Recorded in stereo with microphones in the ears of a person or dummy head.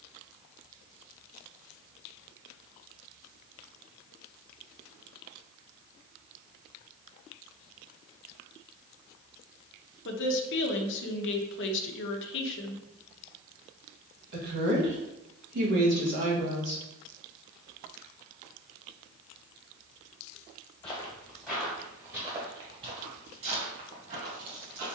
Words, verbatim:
But this feeling soon gave place to irritation. Occurred? He raised his eyebrows.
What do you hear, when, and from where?
10.1 s a woman speaking: 65° left (ahead or behind), 0.8 m
14.3 s a woman speaking: 50° right (ahead or behind), 1.6 m
20.8 s footsteps: 20° left (ahead or behind), 1.7 m; by 24.9 s 55° right (ahead or behind), 2.5 m